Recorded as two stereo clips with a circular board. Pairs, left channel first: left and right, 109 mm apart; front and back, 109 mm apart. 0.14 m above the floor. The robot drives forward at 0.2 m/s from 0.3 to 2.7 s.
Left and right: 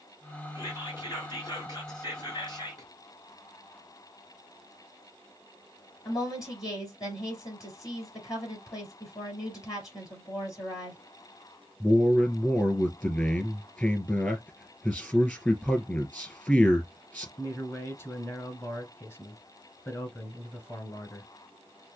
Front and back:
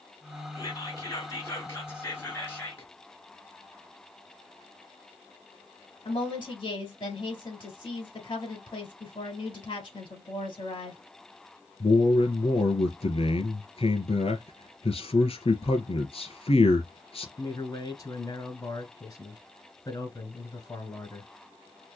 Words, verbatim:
Med Einzel auf die Goldplatte setzen, erscheint. A moment he gazed, then hastened to seize the coveted place before a new detachment of Boers arrived. More and more with the name came back his first repugnance, fear. Made her way to a narrow barred casement, but opened into the farm larder.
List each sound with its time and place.
0.6 s whispering: 50° left, 2 m; by 2.9 s 65° left, 2 m
6.0 s a woman speaking: 40° left, 3.5 m
11.8 s a man speaking: 20° left, 2.5 m
17.4 s a man speaking: 35° left, 1.6 m